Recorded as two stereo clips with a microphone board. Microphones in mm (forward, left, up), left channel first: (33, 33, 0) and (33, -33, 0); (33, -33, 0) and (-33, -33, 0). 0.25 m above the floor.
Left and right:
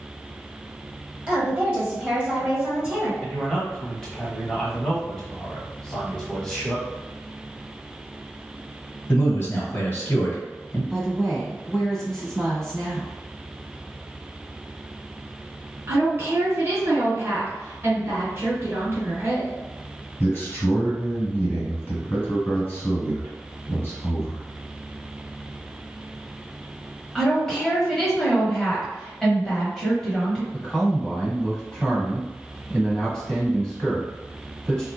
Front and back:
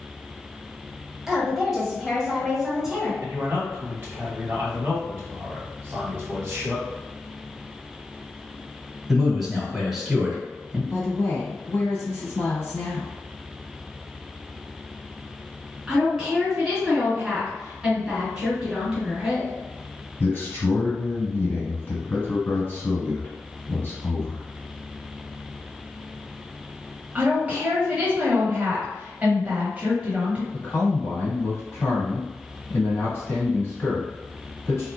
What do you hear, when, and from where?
1.3 s a woman speaking: 110° right, 1.3 m
3.2 s a man speaking: 165° left, 1.2 m
9.1 s a man speaking: 95° left, 1.2 m
10.9 s a woman speaking: 10° left, 1.7 m
15.9 s a woman speaking: 110° right, 1.9 m
20.2 s a man speaking: 50° left, 2.0 m
27.1 s a woman speaking: 165° left, 1.0 m
30.5 s a man speaking: 15° left, 1.5 m